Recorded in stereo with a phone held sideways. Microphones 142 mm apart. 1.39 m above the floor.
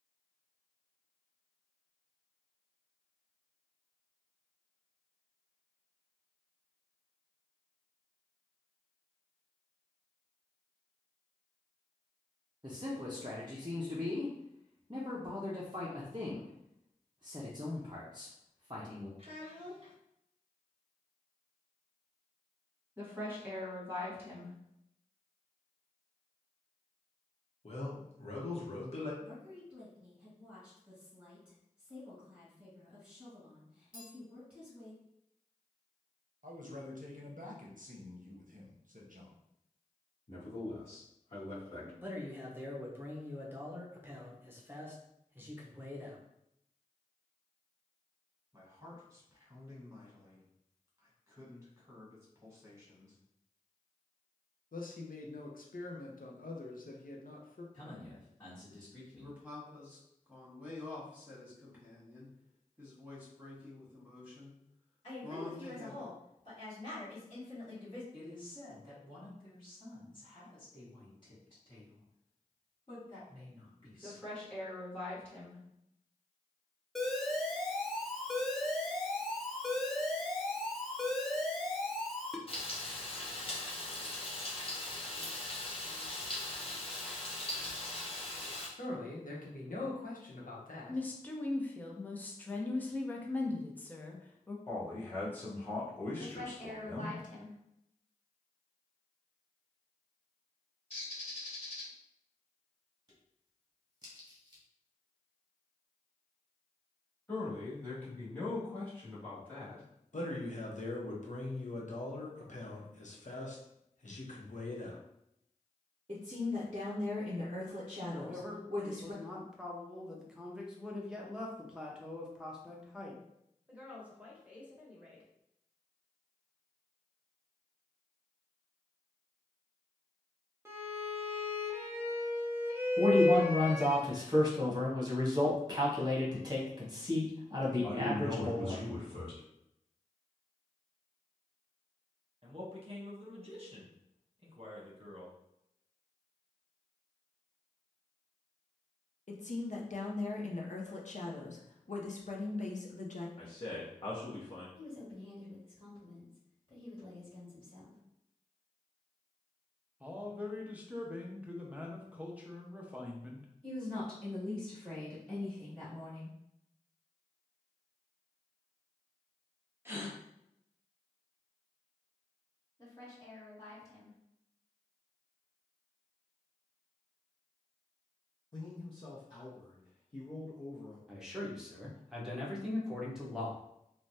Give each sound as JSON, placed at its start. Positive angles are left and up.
{"t": 12.6, "sound": "a man speaking", "side_deg": -30, "distance_m": 0.5}
{"t": 19.2, "sound": "a child speaking", "side_deg": -45, "distance_m": 0.9}
{"t": 23.0, "sound": "a woman speaking", "side_deg": -15, "distance_m": 1.3}
{"t": 27.6, "sound": "a man speaking", "side_deg": 45, "distance_m": 0.9}
{"t": 29.2, "sound": "a woman speaking", "side_deg": -10, "distance_m": 1.8}
{"t": 33.9, "sound": "a bell", "side_deg": 35, "distance_m": 1.8}
{"t": 36.4, "sound": "a man speaking", "side_deg": -70, "distance_m": 0.7}
{"t": 40.3, "sound": "a man speaking", "side_deg": 45, "distance_m": 1.1}
{"t": 42.0, "sound": "a man speaking", "side_deg": -15, "distance_m": 0.7}
{"t": 48.5, "sound": "a man speaking", "side_deg": -20, "distance_m": 1.2}
{"t": 54.7, "sound": "a man speaking", "side_deg": 80, "distance_m": 0.6}
{"t": 57.7, "sound": "a man speaking", "side_deg": 25, "distance_m": 0.9}
{"t": 59.1, "sound": "a man speaking", "side_deg": -10, "distance_m": 1.4}
{"t": 65.0, "sound": "a woman speaking", "side_deg": 45, "distance_m": 1.8}
{"t": 68.1, "sound": "a woman speaking", "side_deg": 35, "distance_m": 1.5}
{"t": 74.0, "sound": "a woman speaking", "side_deg": 5, "distance_m": 1.3}
{"t": 77.0, "sound": "an alarm", "side_deg": 0, "distance_m": 0.5}
{"t": 82.5, "sound": "frying", "side_deg": 40, "distance_m": 0.7}
{"t": 88.8, "sound": "a man speaking", "side_deg": 75, "distance_m": 0.8}
{"t": 90.9, "sound": "a woman speaking", "side_deg": 10, "distance_m": 0.5}
{"t": 94.7, "sound": "a man speaking", "side_deg": 15, "distance_m": 0.9}
{"t": 96.2, "sound": "a woman speaking", "side_deg": 65, "distance_m": 0.9}
{"t": 100.9, "sound": "a bird", "side_deg": 45, "distance_m": 1.6}
{"t": 103.1, "sound": "a crack", "side_deg": -30, "distance_m": 1.0}
{"t": 107.3, "sound": "a man speaking", "side_deg": 10, "distance_m": 1.8}
{"t": 110.1, "sound": "a man speaking", "side_deg": 60, "distance_m": 0.7}
{"t": 116.1, "sound": "a woman speaking", "side_deg": -45, "distance_m": 0.5}
{"t": 118.1, "sound": "a man speaking", "side_deg": -5, "distance_m": 0.6}
{"t": 123.7, "sound": "a woman speaking", "side_deg": -10, "distance_m": 0.9}
{"t": 130.7, "sound": "a violin", "side_deg": -20, "distance_m": 0.6}
{"t": 133.0, "sound": "a man speaking", "side_deg": -30, "distance_m": 1.0}
{"t": 137.8, "sound": "a man speaking", "side_deg": 40, "distance_m": 1.4}
{"t": 142.4, "sound": "a man speaking", "side_deg": -40, "distance_m": 0.8}
{"t": 149.3, "sound": "a woman speaking", "side_deg": 60, "distance_m": 0.6}
{"t": 153.4, "sound": "a man speaking", "side_deg": 35, "distance_m": 0.6}
{"t": 154.8, "sound": "a woman speaking", "side_deg": 40, "distance_m": 1.9}
{"t": 160.0, "sound": "a man speaking", "side_deg": -10, "distance_m": 0.5}
{"t": 163.6, "sound": "a woman speaking", "side_deg": 5, "distance_m": 1.8}
{"t": 169.8, "sound": "a gasp", "side_deg": -15, "distance_m": 0.5}
{"t": 172.8, "sound": "a woman speaking", "side_deg": 25, "distance_m": 1.2}
{"t": 178.5, "sound": "a man speaking", "side_deg": 35, "distance_m": 0.6}
{"t": 181.1, "sound": "a man speaking", "side_deg": -5, "distance_m": 0.8}